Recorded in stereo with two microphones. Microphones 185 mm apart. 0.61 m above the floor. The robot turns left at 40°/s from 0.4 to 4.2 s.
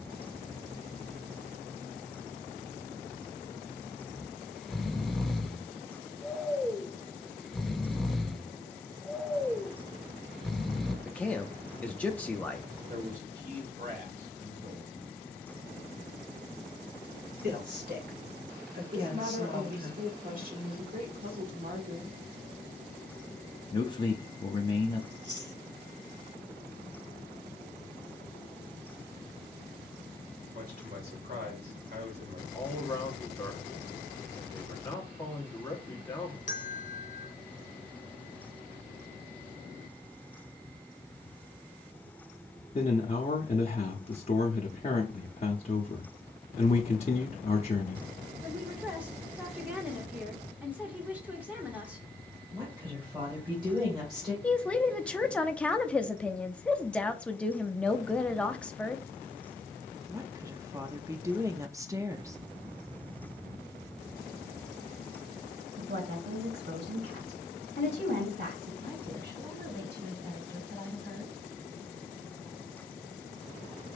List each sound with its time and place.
4.1 s snoring: 5° left (ahead or behind), 0.6 m; by 10.9 s centre (ahead or behind), 0.6 m
11.1 s a man speaking: 10° left (ahead or behind), 0.6 m
12.9 s a man speaking: 45° right (ahead or behind), 3 m
17.4 s a woman speaking: 65° right (ahead or behind), 2.5 m
18.9 s a woman speaking: 50° right (ahead or behind), 1.8 m
23.7 s a man speaking: 25° left (ahead or behind), 0.6 m
25.1 s chewing: 70° right (ahead or behind), 3.5 m
30.5 s a man speaking: 60° right (ahead or behind), 2 m
32.5 s a man speaking: 10° left (ahead or behind), 1.2 m
36.5 s a bell: 85° left, 1.0 m
42.8 s a man speaking: 35° left (ahead or behind), 0.7 m
48.4 s a woman speaking: 10° right (ahead or behind), 1.8 m
52.5 s a woman speaking: 25° right (ahead or behind), 2.5 m
54.4 s a woman speaking: 5° left (ahead or behind), 0.6 m
60.1 s a woman speaking: 15° right (ahead or behind), 0.5 m
65.8 s a woman speaking: 60° right (ahead or behind), 2.5 m
68.8 s a woman speaking: 70° right (ahead or behind), 4 m